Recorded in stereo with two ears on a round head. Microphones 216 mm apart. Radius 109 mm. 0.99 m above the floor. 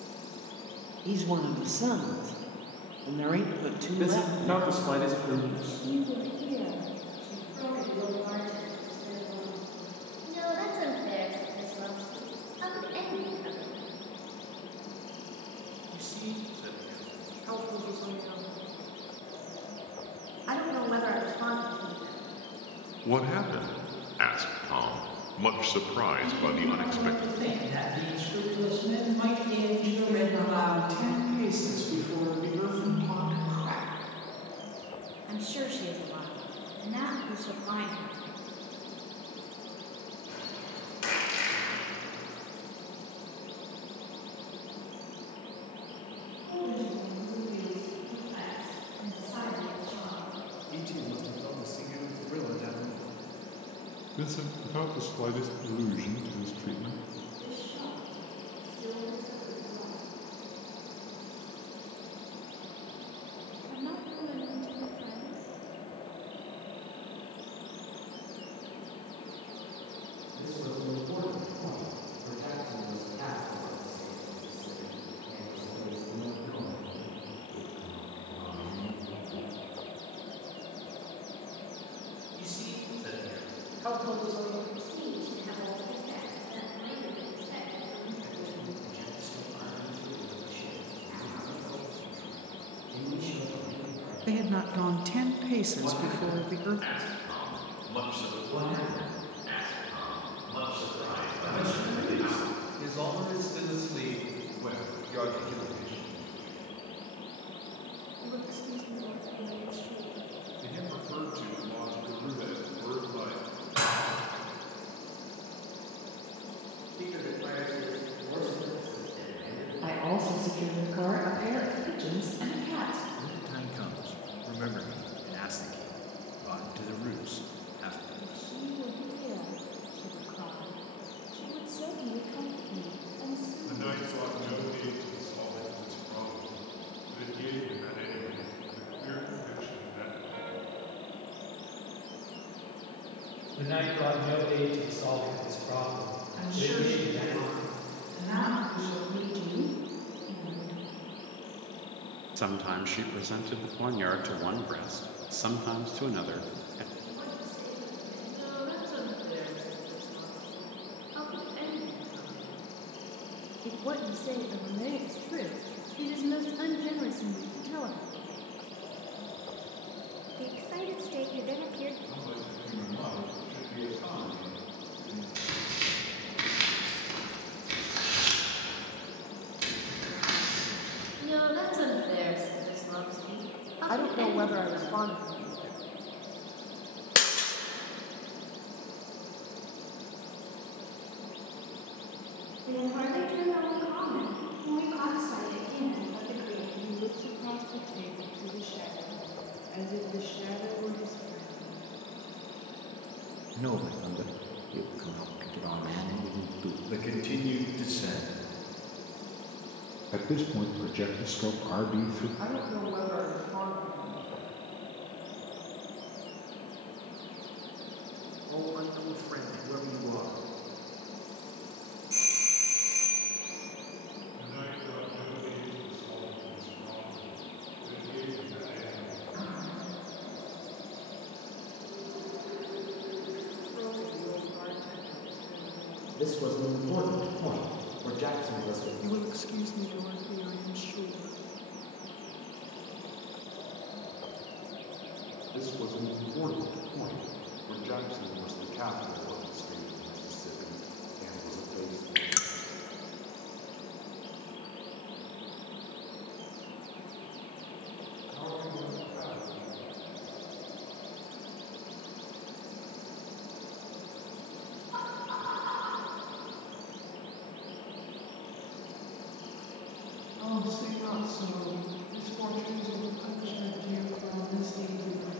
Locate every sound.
1.1 s a woman speaking: 30° right (ahead or behind), 0.8 m
4.0 s a man speaking: 5° right (ahead or behind), 1.3 m
5.5 s a woman speaking: centre (ahead or behind), 2.0 m
7.5 s a woman speaking: 50° right (ahead or behind), 3 m
10.3 s a woman speaking: 35° right (ahead or behind), 1.6 m
15.9 s a man speaking: 45° right (ahead or behind), 1.1 m
20.5 s a woman speaking: 60° right (ahead or behind), 1.2 m
23.1 s a man speaking: 45° left (ahead or behind), 0.6 m
26.2 s a man speaking: 60° right (ahead or behind), 2.5 m
30.1 s a woman speaking: 35° right (ahead or behind), 2.5 m
32.9 s a phone buzzing: 70° right (ahead or behind), 3 m
35.2 s a woman speaking: 25° right (ahead or behind), 0.9 m
40.3 s a bird: 80° left, 2.5 m
46.4 s a woman speaking: 85° right, 3.5 m
50.7 s a man speaking: 35° left (ahead or behind), 1.2 m
54.2 s a man speaking: 30° left (ahead or behind), 0.6 m
57.4 s a woman speaking: 55° right (ahead or behind), 3 m
63.7 s a woman speaking: 20° right (ahead or behind), 0.7 m
70.3 s a man speaking: 80° right, 2.5 m
76.4 s a man speaking: 50° left (ahead or behind), 3 m
82.4 s a man speaking: 5° right (ahead or behind), 2.5 m
84.7 s a woman speaking: 60° right (ahead or behind), 3 m
88.2 s a man speaking: 70° right (ahead or behind), 3 m
94.3 s a woman speaking: 40° right (ahead or behind), 0.5 m
95.8 s a man speaking: 60° left (ahead or behind), 2.0 m
98.5 s a man speaking: 75° right (ahead or behind), 3.5 m
101.4 s a man speaking: 50° right (ahead or behind), 3.5 m
102.8 s a man speaking: 10° right (ahead or behind), 1.5 m
104.6 s a man speaking: 65° right (ahead or behind), 1.1 m
108.2 s a woman speaking: 65° right (ahead or behind), 1.1 m
110.6 s a man speaking: 30° right (ahead or behind), 0.9 m
113.8 s dishes clattering: 70° right (ahead or behind), 3 m
117.0 s a man speaking: 45° right (ahead or behind), 1.7 m
119.8 s a woman speaking: 25° right (ahead or behind), 1.1 m
123.2 s a man speaking: 50° left (ahead or behind), 0.8 m
128.2 s a woman speaking: 20° left (ahead or behind), 0.9 m
133.7 s a man speaking: 65° left (ahead or behind), 1.8 m
140.3 s a piano: 80° right, 2.0 m
143.6 s a man speaking: 65° left (ahead or behind), 3 m
146.3 s a woman speaking: 65° right (ahead or behind), 4 m
149.1 s a woman speaking: 40° right (ahead or behind), 1.5 m
152.4 s a man speaking: 45° right (ahead or behind), 0.5 m
156.9 s a woman speaking: 60° right (ahead or behind), 3.5 m
158.3 s a woman speaking: 60° right (ahead or behind), 1.8 m
163.6 s a woman speaking: 15° left (ahead or behind), 0.5 m
170.3 s a woman speaking: 30° right (ahead or behind), 0.6 m
172.1 s a man speaking: 75° left (ahead or behind), 2.5 m
175.3 s tearing paper: 80° right, 1.4 m
181.2 s a woman speaking: 60° right (ahead or behind), 1.4 m
183.9 s a woman speaking: 15° left (ahead or behind), 0.5 m
187.2 s breaking glass: 35° left (ahead or behind), 0.6 m
192.7 s a woman speaking: 75° right (ahead or behind), 1.6 m
196.8 s a woman speaking: 30° left (ahead or behind), 1.1 m
203.6 s a man speaking: 45° right (ahead or behind), 0.6 m
206.9 s a man speaking: 35° left (ahead or behind), 1.5 m
210.1 s a man speaking: 15° left (ahead or behind), 0.5 m
212.4 s a woman speaking: 20° right (ahead or behind), 1.3 m
218.5 s a man speaking: 65° right (ahead or behind), 1.1 m
222.1 s a doorbell: 15° right (ahead or behind), 1.2 m
224.4 s a man speaking: 75° right (ahead or behind), 3.5 m
229.3 s a running tap: 55° right (ahead or behind), 2.5 m
233.8 s a woman speaking: 55° left (ahead or behind), 2 m
236.2 s a man speaking: 35° left (ahead or behind), 1.3 m
239.0 s a woman speaking: 65° left (ahead or behind), 0.7 m
245.5 s a man speaking: 65° left (ahead or behind), 1.2 m
252.2 s dripping: 55° left (ahead or behind), 0.6 m
258.3 s a man speaking: 30° left (ahead or behind), 2.5 m
264.9 s laughter: 80° right, 2.5 m
270.4 s a woman speaking: 70° left (ahead or behind), 1.4 m